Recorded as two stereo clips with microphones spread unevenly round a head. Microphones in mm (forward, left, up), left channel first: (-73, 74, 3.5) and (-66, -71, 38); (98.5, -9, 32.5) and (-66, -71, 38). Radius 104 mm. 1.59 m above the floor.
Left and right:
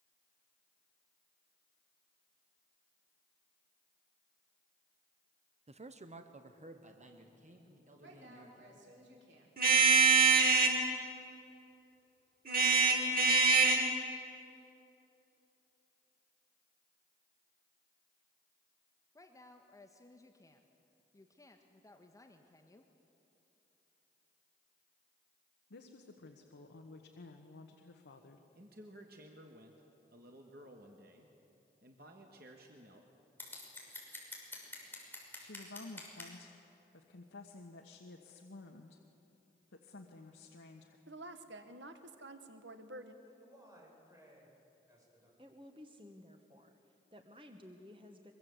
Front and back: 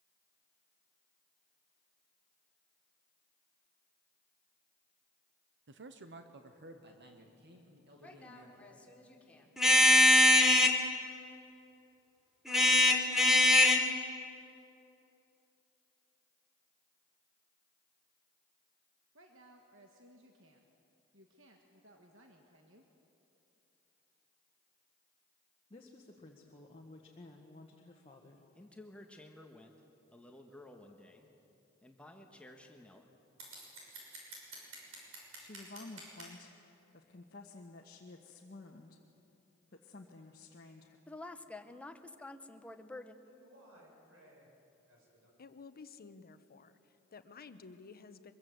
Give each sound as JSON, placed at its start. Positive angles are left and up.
{"t": 5.7, "sound": "a man speaking", "azimuth_deg": -140, "distance_m": 0.8}
{"t": 8.0, "sound": "a woman speaking", "azimuth_deg": -65, "distance_m": 4.5}
{"t": 9.6, "sound": "a car horn", "azimuth_deg": -75, "distance_m": 2.5}
{"t": 19.1, "sound": "a woman speaking", "azimuth_deg": 165, "distance_m": 1.3}
{"t": 25.7, "sound": "a woman speaking", "azimuth_deg": 90, "distance_m": 1.5}
{"t": 28.6, "sound": "a man speaking", "azimuth_deg": -65, "distance_m": 1.5}
{"t": 33.4, "sound": "scissors", "azimuth_deg": 170, "distance_m": 6.0}
{"t": 35.4, "sound": "a woman speaking", "azimuth_deg": 70, "distance_m": 1.3}
{"t": 41.1, "sound": "a woman speaking", "azimuth_deg": -65, "distance_m": 1.4}
{"t": 43.2, "sound": "a man speaking", "azimuth_deg": -155, "distance_m": 8.5}
{"t": 45.4, "sound": "a woman speaking", "azimuth_deg": -20, "distance_m": 1.2}